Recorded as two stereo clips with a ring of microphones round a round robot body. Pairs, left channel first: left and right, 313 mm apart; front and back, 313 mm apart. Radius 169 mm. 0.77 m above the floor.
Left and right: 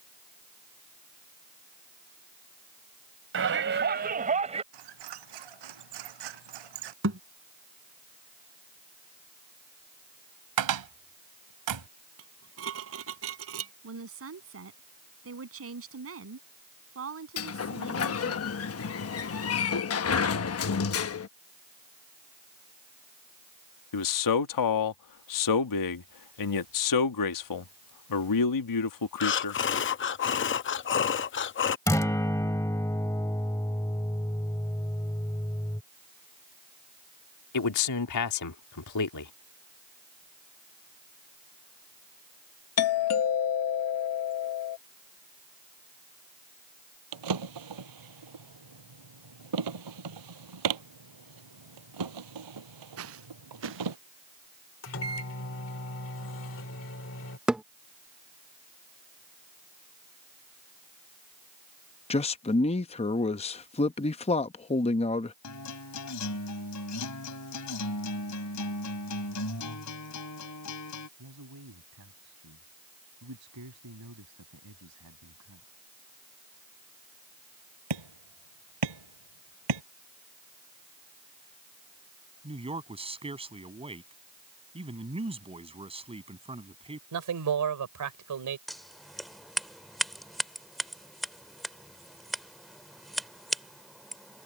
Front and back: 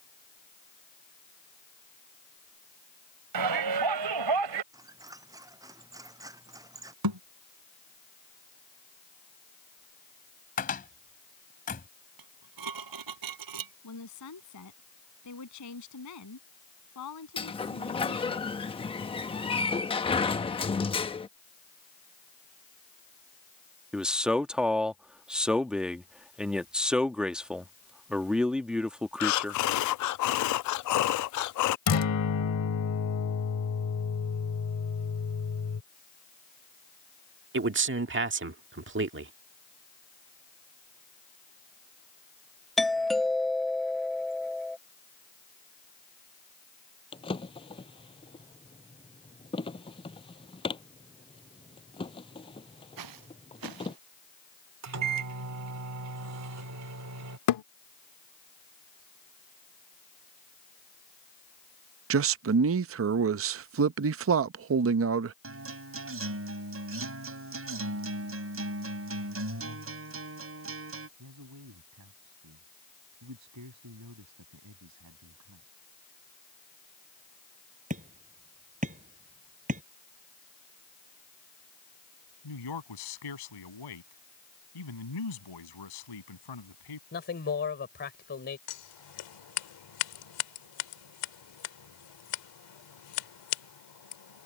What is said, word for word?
When the sun set, they would change to men, fall into the sea. He was so tall, so big, and yet so graceful, a really beautiful creature. It would soon pass him completely. Just beneath her was Flippity Flop holding out. As a wave taps you, you would scarcely notice that the edges had been cut. New York was scarcely awake. Even the newsboys were asleep in front of the paper. Nothing more of a practical nature.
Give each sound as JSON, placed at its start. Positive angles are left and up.
{"t": 3.3, "sound": "a shout", "azimuth_deg": -145}
{"t": 4.7, "sound": "a squeak", "azimuth_deg": -100}
{"t": 7.0, "sound": "a thud", "azimuth_deg": -145}
{"t": 10.6, "sound": "a cupboard door", "azimuth_deg": -65}
{"t": 12.2, "sound": "dishes clattering", "azimuth_deg": -145}
{"t": 13.8, "sound": "a woman speaking", "azimuth_deg": -45}
{"t": 17.4, "sound": "a sliding door", "azimuth_deg": 70}
{"t": 23.9, "sound": "a man speaking", "azimuth_deg": 95}
{"t": 29.2, "sound": "breathing", "azimuth_deg": 35}
{"t": 31.9, "sound": "a guitar", "azimuth_deg": 10}
{"t": 37.5, "sound": "a man speaking", "azimuth_deg": 130}
{"t": 42.8, "sound": "a doorbell", "azimuth_deg": 90}
{"t": 47.1, "sound": "a drawer", "azimuth_deg": -75}
{"t": 53.0, "sound": "footsteps", "azimuth_deg": -140}
{"t": 54.8, "sound": "a microwave", "azimuth_deg": 145}
{"t": 57.5, "sound": "a thud", "azimuth_deg": -5}
{"t": 62.1, "sound": "a man speaking", "azimuth_deg": 155}
{"t": 65.4, "sound": "a guitar", "azimuth_deg": 135}
{"t": 71.2, "sound": "a man speaking", "azimuth_deg": -135}
{"t": 77.9, "sound": "hammering", "azimuth_deg": -110}
{"t": 82.4, "sound": "a man speaking", "azimuth_deg": -20}
{"t": 87.1, "sound": "a man speaking", "azimuth_deg": -65}
{"t": 88.7, "sound": "scissors", "azimuth_deg": 0}